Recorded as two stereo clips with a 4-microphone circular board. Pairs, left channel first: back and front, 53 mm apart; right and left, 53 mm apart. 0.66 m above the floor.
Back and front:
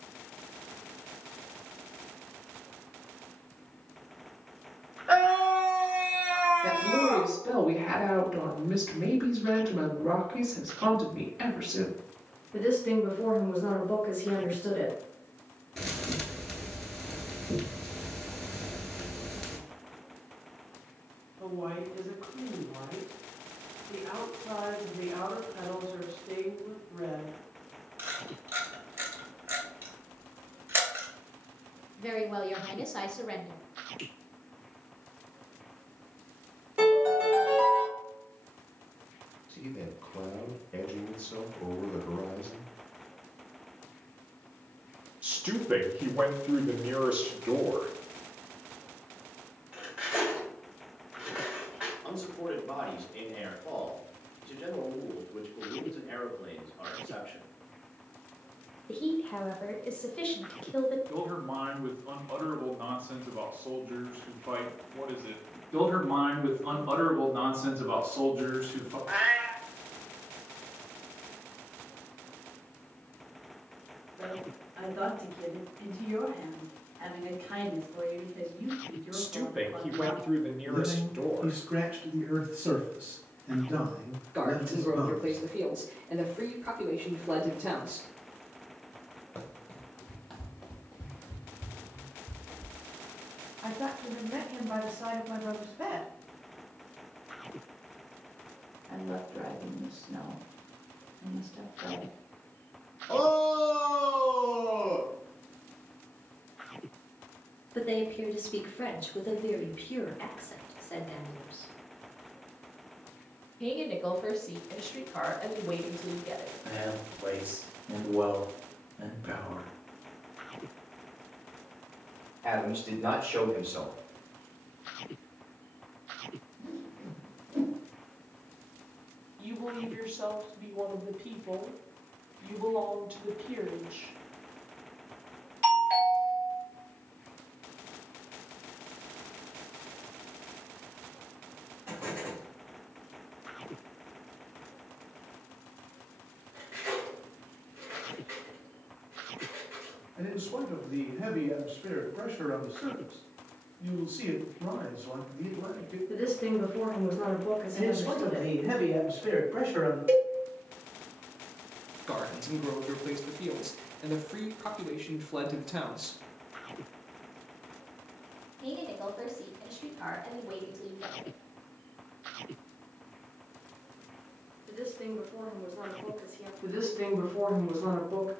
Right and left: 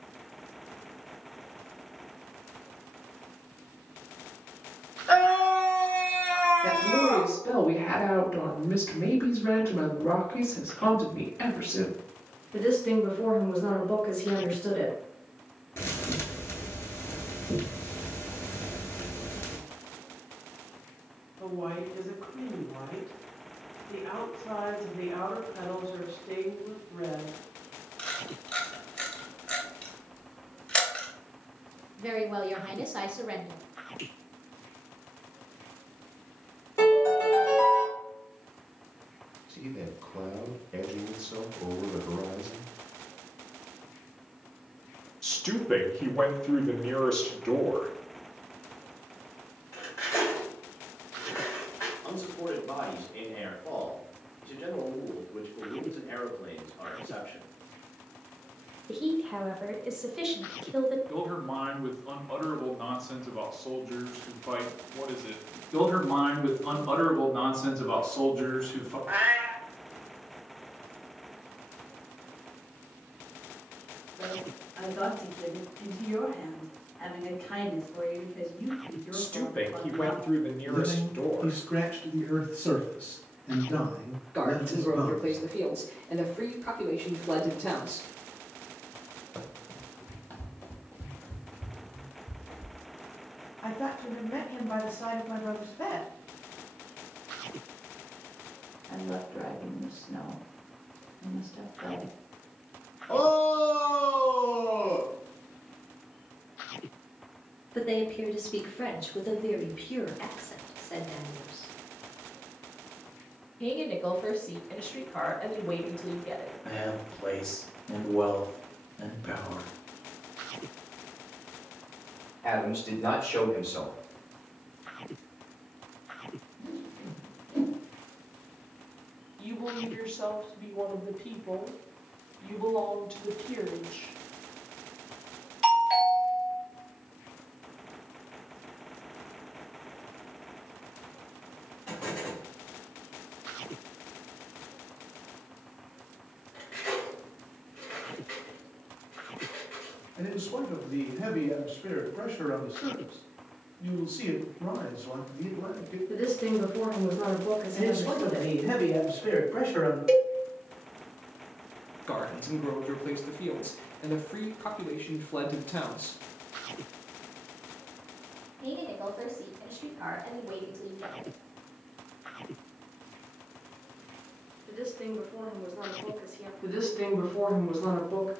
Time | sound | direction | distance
5.1 | a scream | 40° right | 0.7 m
6.6 | a woman speaking | 75° right | 1.9 m
12.5 | a woman speaking | 155° right | 1.2 m
15.8 | a thud | 95° right | 0.9 m
21.4 | a woman speaking | 30° right | 1.6 m
28.0 | a camera shutter | 25° right | 0.6 m
32.0 | a woman speaking | 130° left | 0.5 m
34.0 | a finger snap | 105° right | 1.0 m
36.8 | a piano | 60° right | 1.4 m
39.5 | a man speaking | 155° left | 0.6 m
45.2 | a man speaking | 20° right | 0.5 m
49.7 | cutlery clinking | 65° right | 1.4 m
52.0 | a man speaking | 110° right | 1.0 m
58.9 | a woman speaking | 160° left | 0.6 m
61.1 | a man speaking | 5° left | 0.6 m
65.7 | a man speaking | 15° right | 1.7 m
69.1 | a cat meowing | 60° left | 0.6 m
74.2 | a woman speaking | 25° right | 1.9 m
79.1 | a man speaking | 75° right | 0.6 m
80.7 | a man speaking | 40° right | 0.9 m
84.3 | a man speaking | 55° right | 1.8 m
89.3 | running footsteps | 155° right | 0.9 m
93.6 | a woman speaking | 55° right | 0.9 m
98.9 | a woman speaking | 75° right | 1.8 m
103.1 | a shout | 115° right | 0.6 m
107.7 | a woman speaking | 120° right | 0.8 m
113.6 | a woman speaking | 115° right | 0.7 m
116.6 | a man speaking | 20° right | 0.7 m
122.4 | a man speaking | 50° right | 2.0 m
126.6 | a whoosh | 30° right | 1.6 m
129.4 | a woman speaking | 35° right | 0.7 m
135.6 | a doorbell | 10° right | 1.7 m
141.9 | an explosion | 35° right | 1.7 m
146.5 | cutlery clinking | 25° right | 1.5 m
150.2 | a man speaking | 40° right | 1.7 m
156.1 | a woman speaking | 130° right | 0.7 m
157.7 | a man speaking | 35° right | 2.0 m
160.1 | a cowbell | 20° left | 0.8 m
162.1 | a man speaking | 75° right | 0.6 m
168.6 | a woman speaking | 80° left | 1.0 m
174.7 | a woman speaking | 35° left | 0.8 m
176.6 | a woman speaking | 15° right | 1.4 m